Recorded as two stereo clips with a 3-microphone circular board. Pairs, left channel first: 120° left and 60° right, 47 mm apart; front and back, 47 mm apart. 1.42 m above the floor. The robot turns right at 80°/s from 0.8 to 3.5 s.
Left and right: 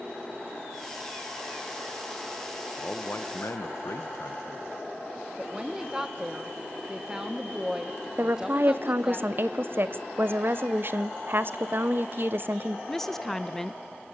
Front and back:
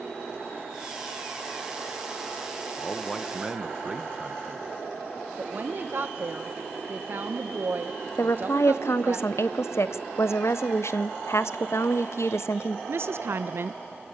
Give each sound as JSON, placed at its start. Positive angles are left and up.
{"t": 2.8, "sound": "a man speaking", "azimuth_deg": 50, "distance_m": 0.9}
{"t": 5.4, "sound": "a woman speaking", "azimuth_deg": -135, "distance_m": 1.5}
{"t": 8.2, "sound": "a woman speaking", "azimuth_deg": -20, "distance_m": 0.7}
{"t": 12.9, "sound": "a woman speaking", "azimuth_deg": -160, "distance_m": 0.7}